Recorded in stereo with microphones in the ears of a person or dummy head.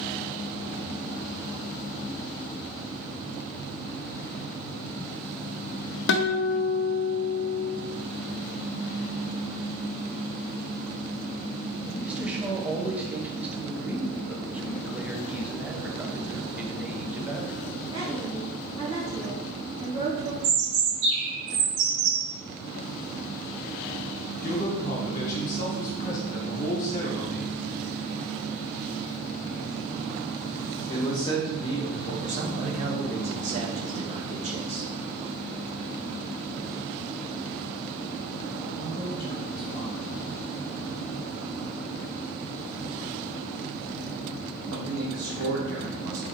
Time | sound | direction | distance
6.1 | a guitar | 65° left (ahead or behind) | 0.6 m
11.8 | a man speaking | 10° right (ahead or behind) | 0.7 m
17.9 | a woman speaking | 35° right (ahead or behind) | 2 m
20.4 | a bird | 60° right (ahead or behind) | 1.2 m
24.4 | a man speaking | 50° left (ahead or behind) | 1.1 m
30.9 | a man speaking | 30° left (ahead or behind) | 1.3 m
32.2 | a man speaking | 40° right (ahead or behind) | 0.6 m
38.8 | a man speaking | 30° left (ahead or behind) | 1.7 m
44.7 | a man speaking | 80° right | 0.8 m